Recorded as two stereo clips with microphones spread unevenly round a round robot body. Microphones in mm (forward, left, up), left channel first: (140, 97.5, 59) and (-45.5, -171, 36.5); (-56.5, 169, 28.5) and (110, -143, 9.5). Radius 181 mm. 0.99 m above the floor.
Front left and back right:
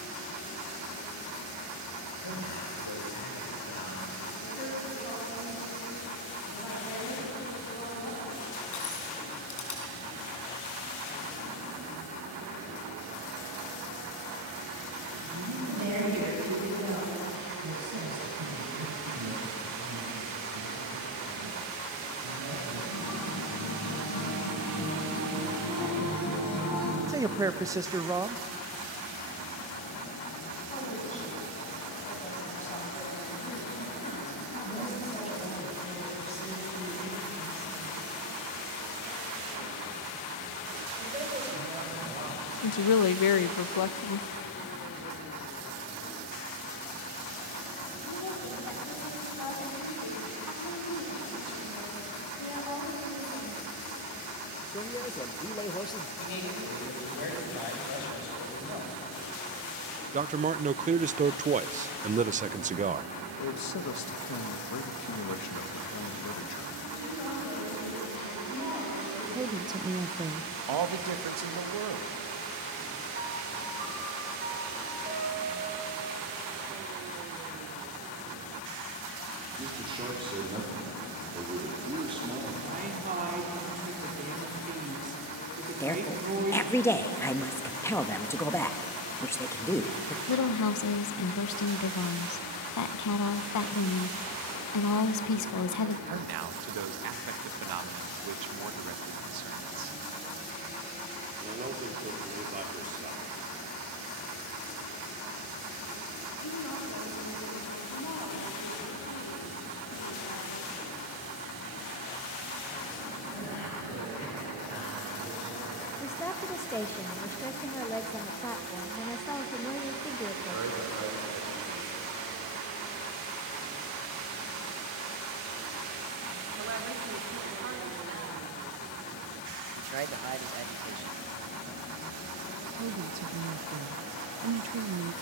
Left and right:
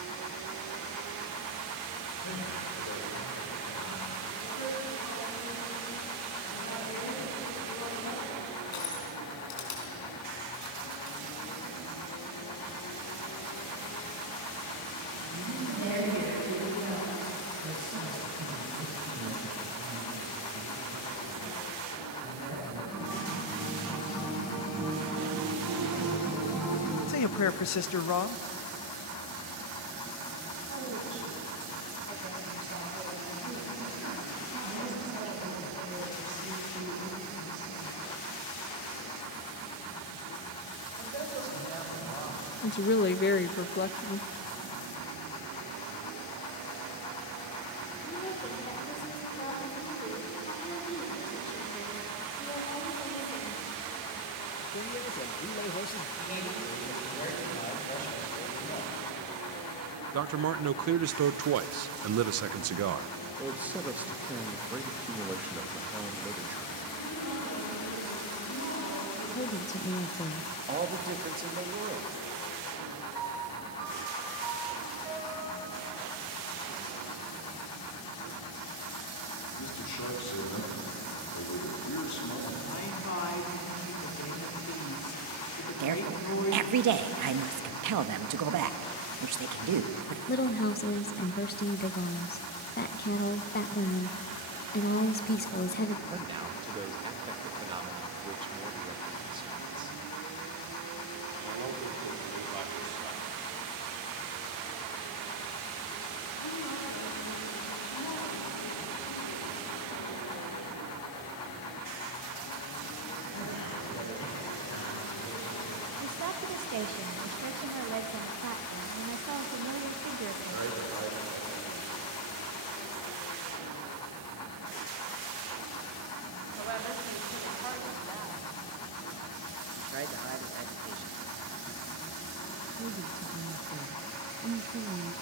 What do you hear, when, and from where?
2.2 s a man speaking: 70° left, 3.5 m
4.4 s a woman speaking: 70° left, 9.5 m
8.7 s crushing: 95° left, 4.5 m
15.1 s a woman speaking: 95° right, 8.5 m
17.6 s a man speaking: 115° right, 9 m
22.9 s a guitar: 25° left, 7.5 m
27.1 s a man speaking: 160° left, 0.6 m
30.7 s a woman speaking: 10° right, 7 m
34.6 s a woman speaking: 15° right, 7.5 m
41.0 s a man speaking: 55° right, 5.5 m
42.6 s a woman speaking: 60° left, 0.6 m
48.0 s a woman speaking: 45° left, 3.5 m
54.7 s a man speaking: 120° left, 0.6 m
56.2 s a man speaking: 50° left, 4.5 m
60.1 s a man speaking: 70° right, 0.5 m
63.4 s a man speaking: 25° left, 1.3 m
66.9 s a woman speaking: 70° left, 7.5 m
69.3 s a woman speaking: 175° left, 0.7 m
70.7 s a man speaking: 130° right, 1.3 m
73.2 s a piano: 65° right, 8.5 m
79.6 s a man speaking: 160° left, 3 m
82.6 s a woman speaking: 170° left, 2.5 m
85.8 s a woman speaking: 30° right, 1.2 m
90.3 s a woman speaking: 60° left, 0.8 m
96.1 s a man speaking: 140° right, 1.0 m
101.4 s a man speaking: 60° right, 2.5 m
106.3 s a woman speaking: 85° left, 3 m
113.3 s a man speaking: 75° left, 8 m
116.0 s a woman speaking: 30° right, 1.1 m
120.3 s a man speaking: 95° right, 4.5 m
126.6 s a woman speaking: 75° right, 1.8 m
129.8 s a man speaking: 115° right, 0.9 m
132.7 s a woman speaking: 125° right, 0.6 m